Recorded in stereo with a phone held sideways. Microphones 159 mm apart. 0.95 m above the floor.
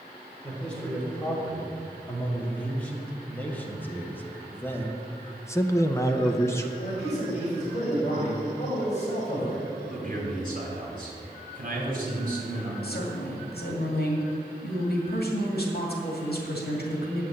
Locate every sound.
0.4 s a man speaking: 5° left (ahead or behind), 3 m; by 6.7 s 15° left (ahead or behind), 0.6 m
6.8 s a man speaking: 45° left (ahead or behind), 4 m
9.9 s a man speaking: 55° right (ahead or behind), 3 m
12.8 s a woman speaking: 70° left (ahead or behind), 2.0 m